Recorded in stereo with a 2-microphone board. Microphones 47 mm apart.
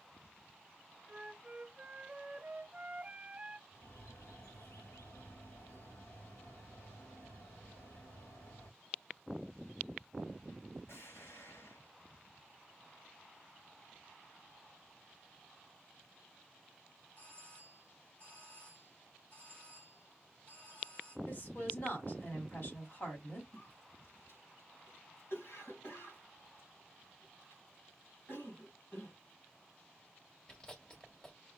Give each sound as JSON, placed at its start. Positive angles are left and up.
{"t": 1.1, "sound": "a flute", "side_deg": -30, "distance_m": 0.8}
{"t": 3.7, "sound": "a bird", "side_deg": 85, "distance_m": 4.0}
{"t": 10.9, "sound": "an explosion", "side_deg": 70, "distance_m": 4.5}
{"t": 17.2, "sound": "a doorbell", "side_deg": 30, "distance_m": 2.0}
{"t": 21.3, "sound": "a woman speaking", "side_deg": 50, "distance_m": 2.0}
{"t": 23.5, "sound": "a cough", "side_deg": 65, "distance_m": 3.5}
{"t": 30.5, "sound": "chewing", "side_deg": 20, "distance_m": 1.2}